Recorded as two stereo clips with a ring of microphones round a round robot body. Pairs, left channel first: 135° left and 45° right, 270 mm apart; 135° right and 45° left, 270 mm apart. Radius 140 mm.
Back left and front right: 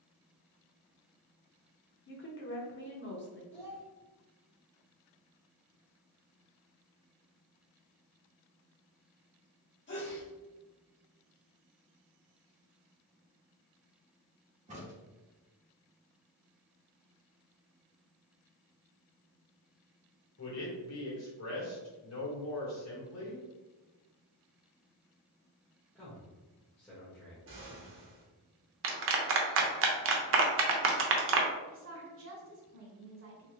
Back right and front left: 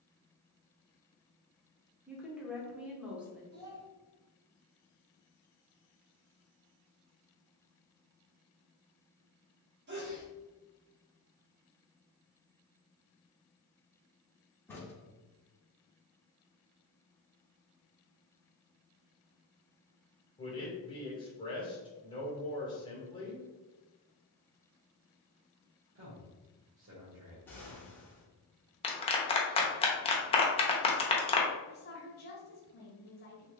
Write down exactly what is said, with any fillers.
You can direct me in most things. Could it be expressed no more simply? Come, said Andrea. I saw her just as plainly as I could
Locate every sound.
2.1 s a woman speaking: 130° left, 1.1 m
3.5 s a child speaking: 35° left, 1.7 m
9.9 s a sneeze: 90° left, 1.9 m
14.7 s a crack: 65° right, 1.5 m
20.4 s a man speaking: 155° left, 1.7 m
25.9 s a man speaking: 55° left, 1.3 m
27.5 s an explosion: 55° right, 1.1 m
28.8 s a clap: 70° right, 0.7 m
31.7 s a woman speaking: 85° right, 1.5 m